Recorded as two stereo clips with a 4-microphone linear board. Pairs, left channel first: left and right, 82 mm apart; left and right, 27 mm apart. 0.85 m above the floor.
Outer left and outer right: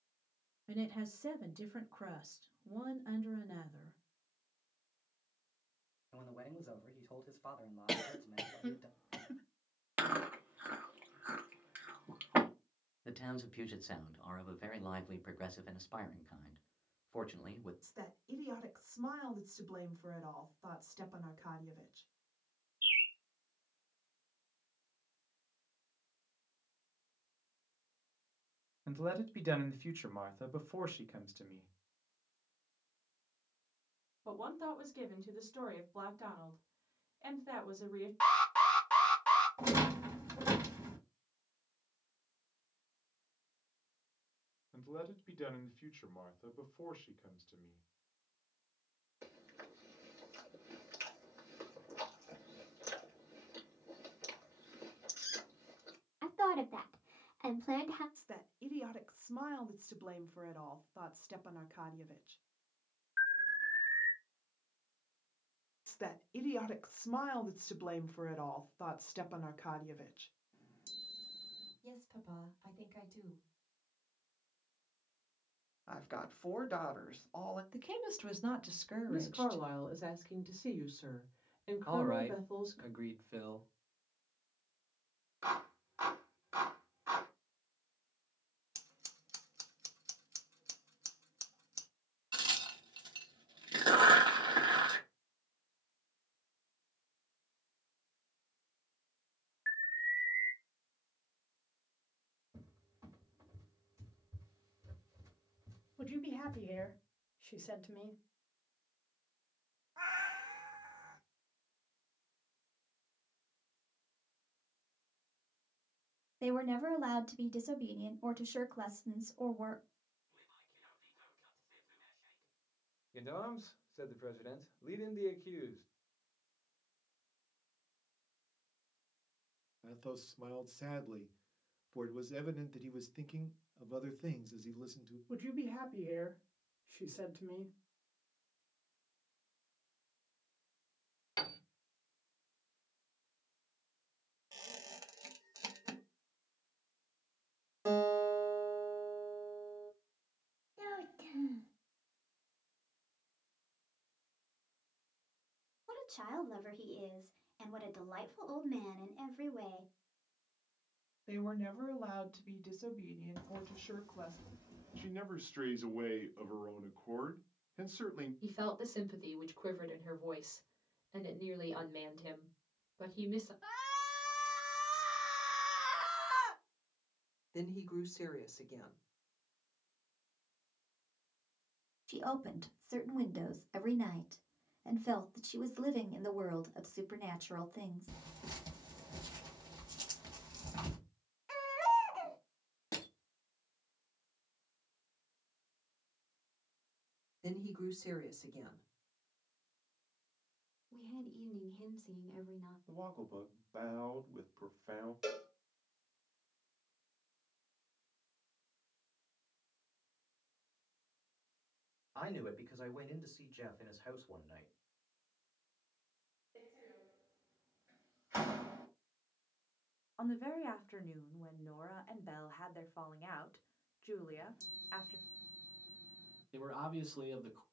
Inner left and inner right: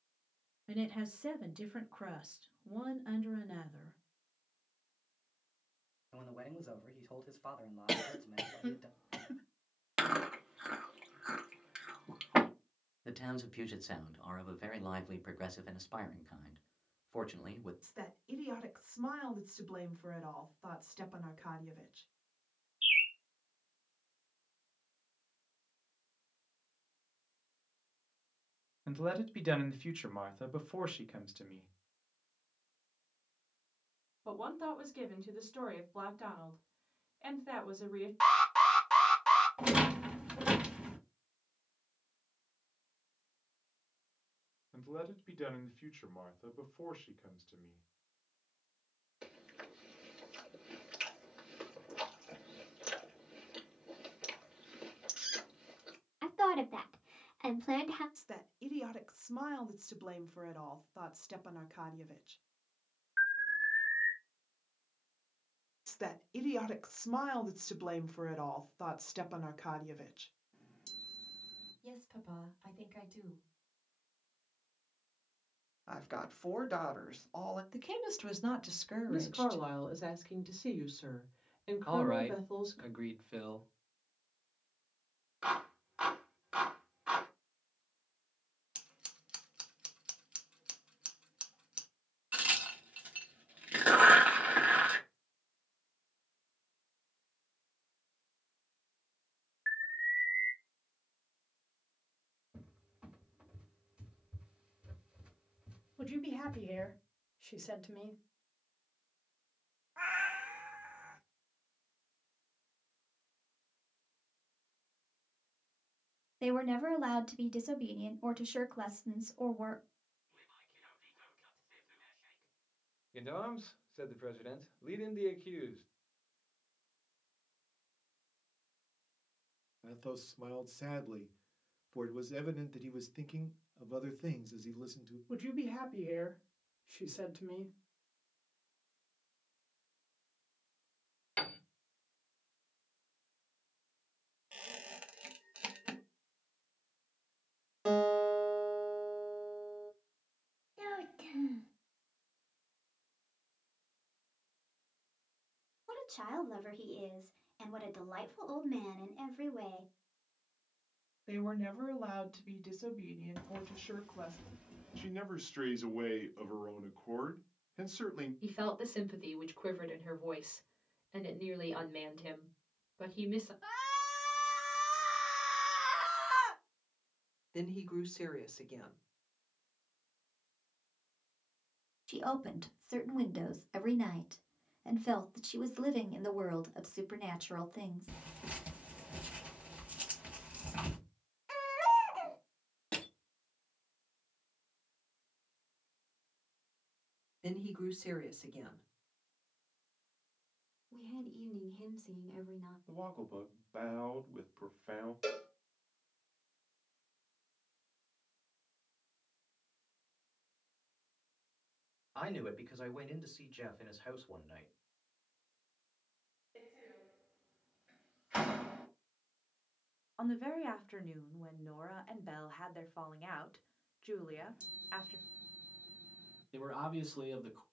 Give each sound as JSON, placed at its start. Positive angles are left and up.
{"t": 0.7, "sound": "a woman speaking", "side_deg": -35, "distance_m": 0.6}
{"t": 6.1, "sound": "a man speaking", "side_deg": 25, "distance_m": 1.0}
{"t": 7.9, "sound": "a cough", "side_deg": 5, "distance_m": 0.5}
{"t": 10.0, "sound": "chewing", "side_deg": -20, "distance_m": 0.8}
{"t": 13.1, "sound": "a man speaking", "side_deg": 15, "distance_m": 0.7}
{"t": 17.8, "sound": "a woman speaking", "side_deg": -45, "distance_m": 1.6}
{"t": 22.8, "sound": "a bird", "side_deg": -30, "distance_m": 1.2}
{"t": 28.9, "sound": "a man speaking", "side_deg": -30, "distance_m": 0.6}
{"t": 34.2, "sound": "a woman speaking", "side_deg": -45, "distance_m": 1.2}
{"t": 38.2, "sound": "an alarm", "side_deg": 15, "distance_m": 1.0}
{"t": 39.6, "sound": "a rattle", "side_deg": -40, "distance_m": 1.7}
{"t": 44.7, "sound": "a man speaking", "side_deg": 20, "distance_m": 0.8}
{"t": 49.2, "sound": "chewing", "side_deg": -35, "distance_m": 1.1}
{"t": 56.2, "sound": "a woman speaking", "side_deg": -25, "distance_m": 1.0}
{"t": 58.1, "sound": "a woman speaking", "side_deg": -20, "distance_m": 0.5}
{"t": 63.2, "sound": "an alarm", "side_deg": -20, "distance_m": 1.1}
{"t": 65.9, "sound": "a woman speaking", "side_deg": 20, "distance_m": 0.7}
{"t": 70.5, "sound": "a chime", "side_deg": 25, "distance_m": 1.2}
{"t": 71.8, "sound": "a woman speaking", "side_deg": -40, "distance_m": 1.6}
{"t": 75.9, "sound": "a woman speaking", "side_deg": 15, "distance_m": 0.6}
{"t": 77.7, "sound": "a woman speaking", "side_deg": -15, "distance_m": 0.7}
{"t": 79.1, "sound": "a woman speaking", "side_deg": -20, "distance_m": 1.5}
{"t": 81.9, "sound": "a man speaking", "side_deg": -30, "distance_m": 0.6}
{"t": 85.4, "sound": "a clap", "side_deg": -30, "distance_m": 1.6}
{"t": 88.8, "sound": "scissors", "side_deg": -35, "distance_m": 0.6}
{"t": 92.3, "sound": "a crack", "side_deg": -65, "distance_m": 0.7}
{"t": 99.7, "sound": "an alarm", "side_deg": 0, "distance_m": 0.9}
{"t": 102.5, "sound": "a cupboard door", "side_deg": -40, "distance_m": 1.4}
{"t": 106.0, "sound": "a man speaking", "side_deg": 15, "distance_m": 1.0}
{"t": 110.0, "sound": "a cat meowing", "side_deg": -60, "distance_m": 0.7}
{"t": 116.4, "sound": "a woman speaking", "side_deg": -30, "distance_m": 0.8}
{"t": 120.3, "sound": "whispering", "side_deg": -40, "distance_m": 1.7}
{"t": 123.1, "sound": "a man speaking", "side_deg": 40, "distance_m": 0.6}
{"t": 129.8, "sound": "a man speaking", "side_deg": -5, "distance_m": 0.7}
{"t": 135.3, "sound": "a man speaking", "side_deg": -25, "distance_m": 1.3}
{"t": 141.4, "sound": "a piano", "side_deg": 50, "distance_m": 0.7}
{"t": 144.5, "sound": "a squeak", "side_deg": -45, "distance_m": 0.6}
{"t": 147.8, "sound": "a guitar", "side_deg": -30, "distance_m": 0.9}
{"t": 150.8, "sound": "a child speaking", "side_deg": -30, "distance_m": 0.9}
{"t": 155.9, "sound": "a woman speaking", "side_deg": -10, "distance_m": 1.3}
{"t": 161.3, "sound": "a woman speaking", "side_deg": 20, "distance_m": 1.1}
{"t": 163.4, "sound": "footsteps", "side_deg": -35, "distance_m": 1.2}
{"t": 165.0, "sound": "a man speaking", "side_deg": -20, "distance_m": 0.6}
{"t": 168.4, "sound": "a woman speaking", "side_deg": -50, "distance_m": 1.3}
{"t": 173.6, "sound": "a shout", "side_deg": -10, "distance_m": 1.0}
{"t": 177.5, "sound": "a woman speaking", "side_deg": 35, "distance_m": 0.7}
{"t": 182.1, "sound": "a woman speaking", "side_deg": -30, "distance_m": 0.7}
{"t": 188.1, "sound": "tearing paper", "side_deg": -60, "distance_m": 1.3}
{"t": 191.5, "sound": "a baby crying", "side_deg": -5, "distance_m": 1.1}
{"t": 192.9, "sound": "crushing", "side_deg": 40, "distance_m": 0.9}
{"t": 197.4, "sound": "a woman speaking", "side_deg": -40, "distance_m": 1.5}
{"t": 200.9, "sound": "a woman speaking", "side_deg": 10, "distance_m": 1.1}
{"t": 202.9, "sound": "a man speaking", "side_deg": -45, "distance_m": 0.9}
{"t": 205.2, "sound": "a cowbell", "side_deg": -5, "distance_m": 1.1}
{"t": 212.2, "sound": "a man speaking", "side_deg": -30, "distance_m": 1.7}
{"t": 216.6, "sound": "a door slam", "side_deg": -35, "distance_m": 1.5}
{"t": 220.2, "sound": "a woman speaking", "side_deg": 30, "distance_m": 0.6}
{"t": 224.3, "sound": "a chime", "side_deg": -40, "distance_m": 1.6}
{"t": 226.5, "sound": "a man speaking", "side_deg": -10, "distance_m": 0.9}